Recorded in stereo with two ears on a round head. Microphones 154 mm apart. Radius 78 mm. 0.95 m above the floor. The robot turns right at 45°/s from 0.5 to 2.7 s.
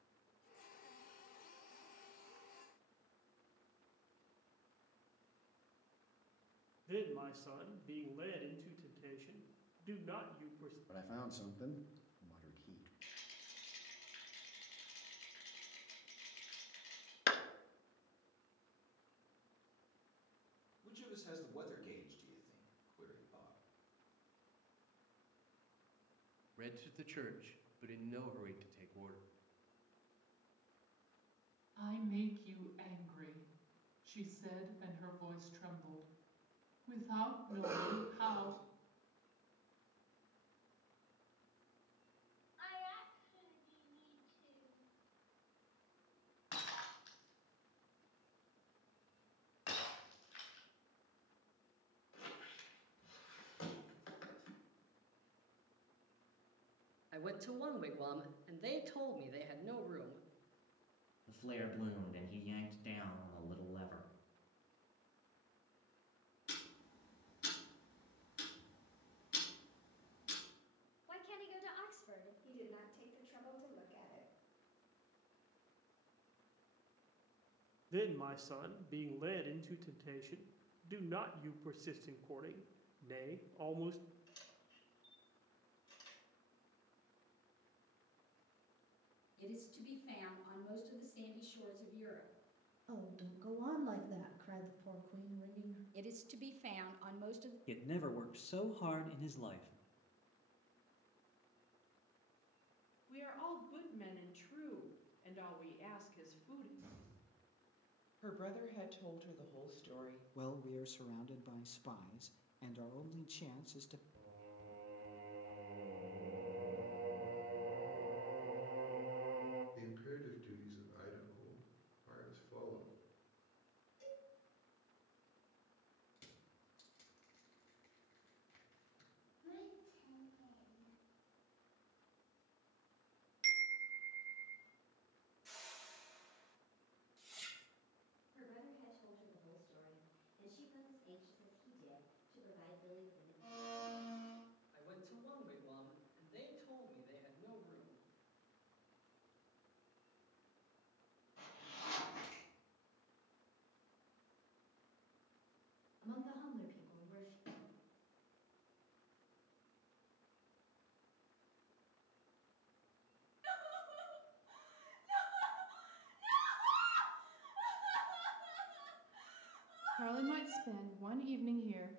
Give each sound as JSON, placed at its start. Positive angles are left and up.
{"t": 6.9, "sound": "a man speaking", "side_deg": -15, "distance_m": 1.2}
{"t": 10.9, "sound": "a man speaking", "side_deg": 20, "distance_m": 0.8}
{"t": 13.0, "sound": "a rattle", "side_deg": 75, "distance_m": 3.5}
{"t": 17.3, "sound": "a clap", "side_deg": 60, "distance_m": 0.8}
{"t": 20.8, "sound": "a man speaking", "side_deg": 25, "distance_m": 2.5}
{"t": 26.6, "sound": "a man speaking", "side_deg": -50, "distance_m": 0.8}
{"t": 31.8, "sound": "a woman speaking", "side_deg": -65, "distance_m": 2.0}
{"t": 37.5, "sound": "a cough", "side_deg": -15, "distance_m": 0.9}
{"t": 42.6, "sound": "a child speaking", "side_deg": 80, "distance_m": 1.7}
{"t": 46.5, "sound": "breaking glass", "side_deg": 70, "distance_m": 3.0}
{"t": 52.1, "sound": "a squeak", "side_deg": 80, "distance_m": 2.0}
{"t": 57.1, "sound": "a man speaking", "side_deg": -65, "distance_m": 0.9}
{"t": 61.3, "sound": "a man speaking", "side_deg": 45, "distance_m": 1.6}
{"t": 66.5, "sound": "ticking", "side_deg": 65, "distance_m": 2.5}
{"t": 71.1, "sound": "a woman speaking", "side_deg": 35, "distance_m": 1.3}
{"t": 72.4, "sound": "a woman speaking", "side_deg": 35, "distance_m": 3.0}
{"t": 77.9, "sound": "a man speaking", "side_deg": -20, "distance_m": 0.6}
{"t": 84.3, "sound": "a camera shutter", "side_deg": 25, "distance_m": 3.0}
{"t": 89.4, "sound": "a woman speaking", "side_deg": 70, "distance_m": 5.0}
{"t": 92.9, "sound": "a woman speaking", "side_deg": -45, "distance_m": 1.1}
{"t": 95.9, "sound": "a woman speaking", "side_deg": -40, "distance_m": 0.8}
{"t": 97.7, "sound": "a man speaking", "side_deg": 35, "distance_m": 0.6}
{"t": 103.1, "sound": "a woman speaking", "side_deg": 40, "distance_m": 1.8}
{"t": 106.8, "sound": "an explosion", "side_deg": -15, "distance_m": 1.7}
{"t": 108.2, "sound": "a woman speaking", "side_deg": 30, "distance_m": 1.0}
{"t": 110.3, "sound": "a man speaking", "side_deg": 35, "distance_m": 0.5}
{"t": 114.1, "sound": "singing", "side_deg": -75, "distance_m": 1.5}
{"t": 119.8, "sound": "a man speaking", "side_deg": 75, "distance_m": 3.0}
{"t": 124.0, "sound": "a cowbell", "side_deg": 80, "distance_m": 4.5}
{"t": 126.2, "sound": "crushing", "side_deg": 65, "distance_m": 2.5}
{"t": 129.4, "sound": "a child speaking", "side_deg": 80, "distance_m": 4.0}
{"t": 133.4, "sound": "a chime", "side_deg": -40, "distance_m": 1.2}
{"t": 135.4, "sound": "a whoosh", "side_deg": 0, "distance_m": 1.0}
{"t": 138.3, "sound": "a woman speaking", "side_deg": 85, "distance_m": 5.0}
{"t": 143.4, "sound": "a blender", "side_deg": 65, "distance_m": 3.5}
{"t": 144.7, "sound": "a man speaking", "side_deg": 70, "distance_m": 4.0}
{"t": 151.4, "sound": "a zipper", "side_deg": 80, "distance_m": 5.0}
{"t": 156.0, "sound": "a woman speaking", "side_deg": 80, "distance_m": 4.0}
{"t": 157.5, "sound": "a snare drum", "side_deg": 70, "distance_m": 4.0}
{"t": 163.4, "sound": "a scream", "side_deg": -35, "distance_m": 0.6}
{"t": 170.0, "sound": "a woman speaking", "side_deg": -35, "distance_m": 1.0}